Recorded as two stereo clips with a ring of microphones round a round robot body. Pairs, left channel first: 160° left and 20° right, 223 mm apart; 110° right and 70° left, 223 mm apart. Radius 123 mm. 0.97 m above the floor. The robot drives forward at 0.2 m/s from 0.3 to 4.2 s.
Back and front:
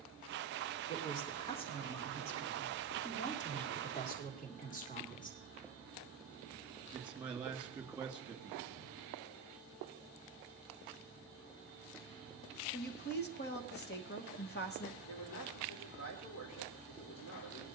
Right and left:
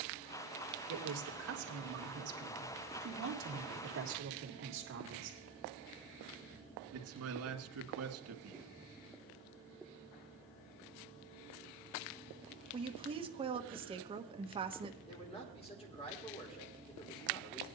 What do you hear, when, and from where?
0.9 s a woman speaking: 90° left, 2.5 m; by 5.4 s 100° left, 2.5 m
6.9 s a man speaking: 60° left, 2 m
12.7 s a woman speaking: 130° left, 1.2 m
15.1 s a man speaking: 175° right, 3 m